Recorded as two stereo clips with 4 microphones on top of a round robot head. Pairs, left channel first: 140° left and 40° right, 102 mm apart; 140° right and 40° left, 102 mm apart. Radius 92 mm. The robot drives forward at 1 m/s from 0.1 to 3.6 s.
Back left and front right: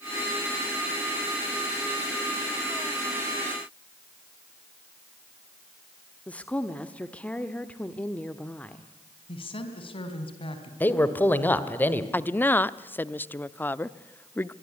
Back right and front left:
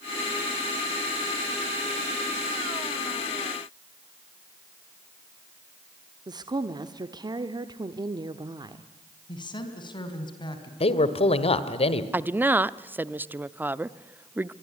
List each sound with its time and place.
6.3 s a woman speaking: 70° left, 1.2 m
9.3 s a woman speaking: 175° left, 4 m
10.8 s a man speaking: 145° right, 2.0 m
12.1 s a woman speaking: 90° left, 0.8 m